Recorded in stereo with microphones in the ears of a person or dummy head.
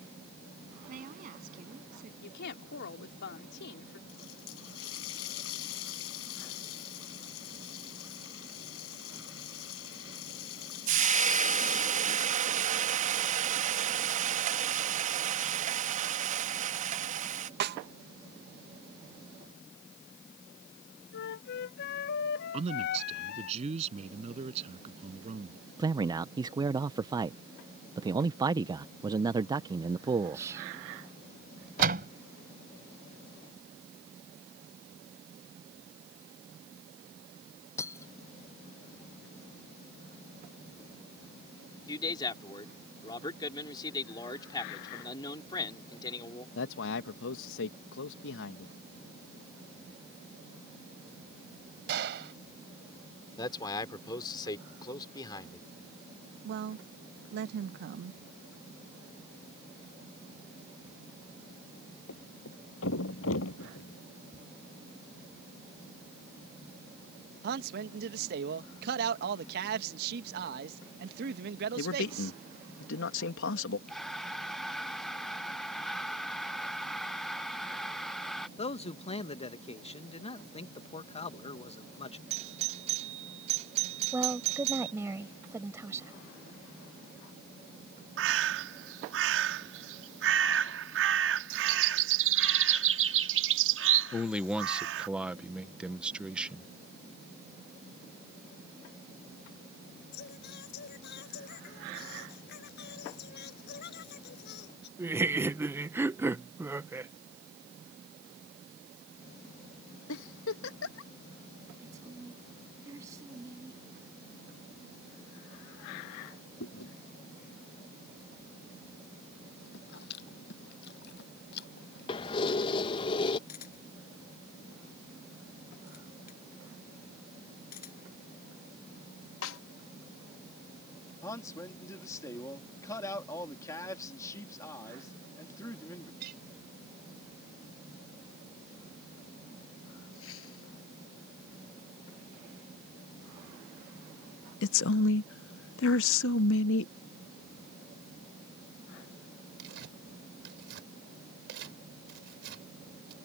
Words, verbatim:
May I ask you? So you can't quarrel with Valentine for... On the next day, the Jews made another attack upon the Romans. Clamoring out, he squared off for fight. But the only fight he got was another ducking in the pool. A few days afterward, Robert Goodman received a large package from an unknown friend containing a wolf. That's why I propose to stay close behind it. That's why I propose to stay close behind it. Well, let him come. Hans went into the stable, cut out all the calves and sheep's eyes, and threw them in Gretel's face. They were beaten. It did not seem possible. Those who planned the dedication did not think the poor cobbler was of much... Well, good night, Mary, said Natasha. Only once did Calliope make demonstration. Hans went into the stable, cut out all the calves and sheep's eyes, and threw them in the... It's only... there are so many...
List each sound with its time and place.
0.9 s a woman speaking: 50° right (ahead or behind); by 2.1 s 45° right (ahead or behind)
2.2 s a woman speaking: 65° left (ahead or behind)
4.1 s a running tap: 85° left
10.9 s frying: 35° right (ahead or behind)
17.6 s a snare drum: 55° right (ahead or behind)
21.1 s a flute: 65° left (ahead or behind)
22.5 s a man speaking: 35° right (ahead or behind)
25.8 s a man speaking: 20° right (ahead or behind)
30.3 s whispering: 15° right (ahead or behind)
31.8 s a door slam: 50° right (ahead or behind)
37.8 s breaking glass: 15° left (ahead or behind)
41.9 s a man speaking: 25° left (ahead or behind)
46.5 s a man speaking: 70° left (ahead or behind)
51.9 s a gunshot: 60° right (ahead or behind)
53.4 s a man speaking: 25° left (ahead or behind)
56.4 s a woman speaking: 55° right (ahead or behind)
62.1 s a thud: 85° left
67.4 s a man speaking: 55° right (ahead or behind)
71.8 s a man speaking: 70° left (ahead or behind)
73.9 s breathing: 5° left (ahead or behind)
78.6 s a man speaking: 35° left (ahead or behind)
82.3 s a doorbell: 40° right (ahead or behind)
84.1 s a woman speaking: 15° right (ahead or behind)
88.2 s a bird: 70° right (ahead or behind)
94.1 s a man speaking: 5° right (ahead or behind)
100.1 s singing: 60° left (ahead or behind)
105.0 s laughter: 10° right (ahead or behind)
110.1 s a giggle: 75° left (ahead or behind)
111.8 s a woman speaking: 20° right (ahead or behind)
116.6 s chewing: 65° left (ahead or behind)
122.1 s keys jangling: 30° left (ahead or behind)
123.5 s a camera shutter: 50° left (ahead or behind)
129.4 s a snare drum: 80° left
131.2 s a man speaking: 20° left (ahead or behind)
136.2 s a clink: 55° right (ahead or behind)
140.1 s a whoosh: 80° left
144.6 s a woman speaking: 65° left (ahead or behind)
149.6 s tearing paper: 65° right (ahead or behind)